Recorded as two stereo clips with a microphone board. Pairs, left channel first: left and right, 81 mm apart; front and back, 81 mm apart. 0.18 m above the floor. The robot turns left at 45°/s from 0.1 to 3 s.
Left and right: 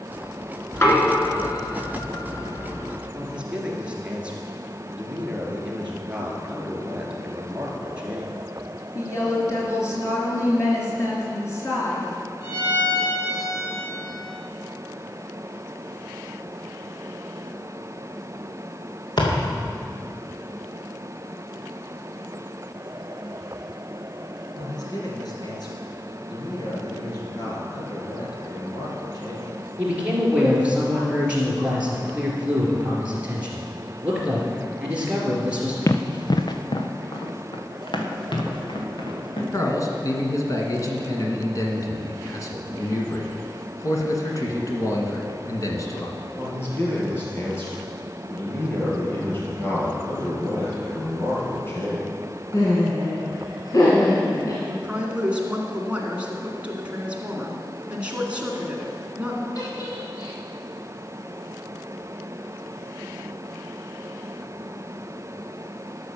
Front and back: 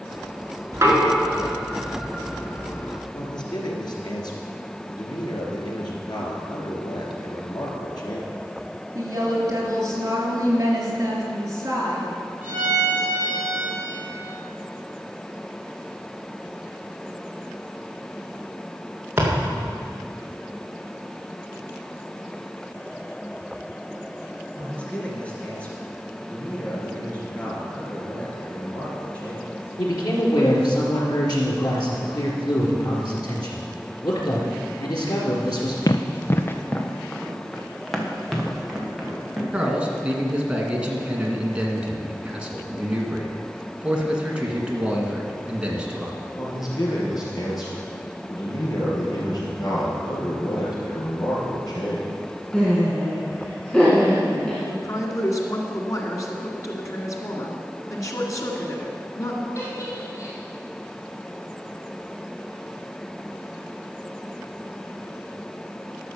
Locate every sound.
0.7 s knocking: 140° left, 1.7 m; by 3.0 s 40° left, 1.7 m
3.1 s a man speaking: 15° right, 2.5 m
8.9 s a woman speaking: 135° left, 3.5 m
12.4 s a violin: 115° left, 3.5 m
19.2 s a thud: 115° left, 2.5 m
24.6 s a man speaking: 70° left, 3 m
29.8 s a man speaking: 20° right, 3 m
35.9 s running footsteps: 40° left, 0.8 m; by 39.4 s 90° left, 3 m
39.5 s a man speaking: 110° left, 1.9 m
46.4 s a man speaking: 35° left, 4 m
52.5 s laughter: 80° left, 1.9 m
54.7 s a woman speaking: 25° right, 1.9 m
59.5 s a giggle: 50° left, 4 m